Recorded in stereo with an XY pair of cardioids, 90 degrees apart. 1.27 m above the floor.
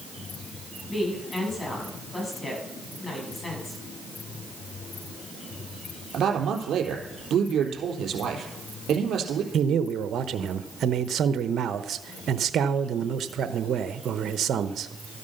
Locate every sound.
0.9 s a woman speaking: 20° left, 9 m
6.1 s a man speaking: 70° right, 3.5 m
9.5 s a man speaking: 65° right, 0.9 m